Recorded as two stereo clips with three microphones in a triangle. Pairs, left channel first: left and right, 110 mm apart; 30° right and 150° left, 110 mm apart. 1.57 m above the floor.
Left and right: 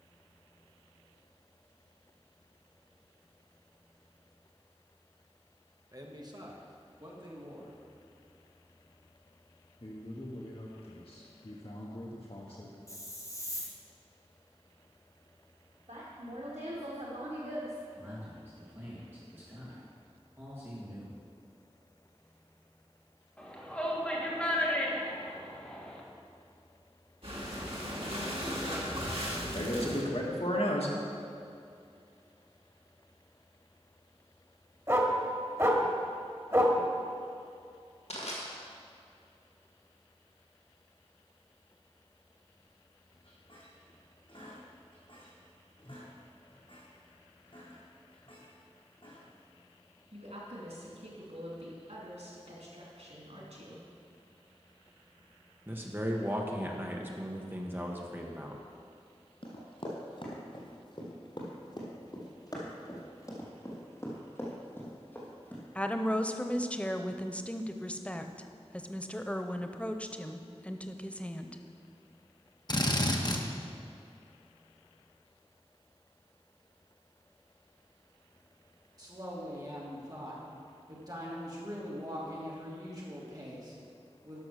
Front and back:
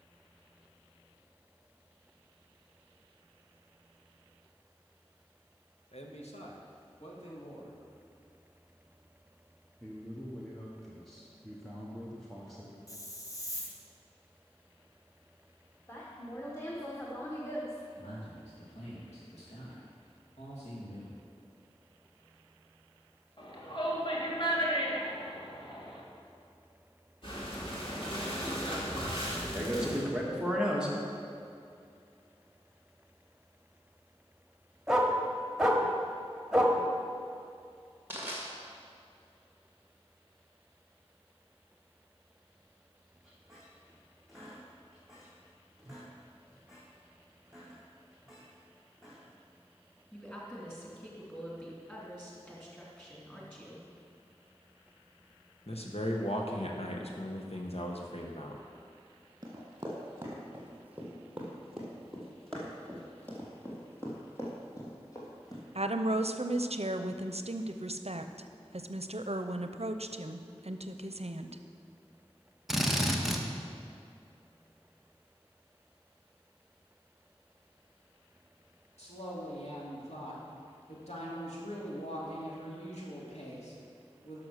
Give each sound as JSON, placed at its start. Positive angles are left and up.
{"t": 5.9, "sound": "a man speaking", "azimuth_deg": -35, "distance_m": 1.0}
{"t": 9.8, "sound": "a man speaking", "azimuth_deg": 55, "distance_m": 1.1}
{"t": 12.9, "sound": "a hiss", "azimuth_deg": 30, "distance_m": 1.2}
{"t": 15.9, "sound": "a woman speaking", "azimuth_deg": -95, "distance_m": 1.4}
{"t": 18.0, "sound": "a man speaking", "azimuth_deg": -20, "distance_m": 2.5}
{"t": 23.4, "sound": "a shout", "azimuth_deg": 10, "distance_m": 2.5}
{"t": 27.2, "sound": "breathing", "azimuth_deg": -65, "distance_m": 2.5}
{"t": 29.5, "sound": "a man speaking", "azimuth_deg": 70, "distance_m": 1.6}
{"t": 34.9, "sound": "a dog barking", "azimuth_deg": -130, "distance_m": 1.2}
{"t": 38.1, "sound": "crushing", "azimuth_deg": 80, "distance_m": 2.0}
{"t": 43.2, "sound": "a squeak", "azimuth_deg": 60, "distance_m": 3.5}
{"t": 50.1, "sound": "a woman speaking", "azimuth_deg": -105, "distance_m": 3.0}
{"t": 55.7, "sound": "a man speaking", "azimuth_deg": -20, "distance_m": 1.0}
{"t": 59.4, "sound": "running footsteps", "azimuth_deg": 100, "distance_m": 2.5}
{"t": 65.8, "sound": "a woman speaking", "azimuth_deg": 170, "distance_m": 0.6}
{"t": 72.7, "sound": "a drill", "azimuth_deg": 60, "distance_m": 0.9}
{"t": 79.0, "sound": "a woman speaking", "azimuth_deg": -35, "distance_m": 2.5}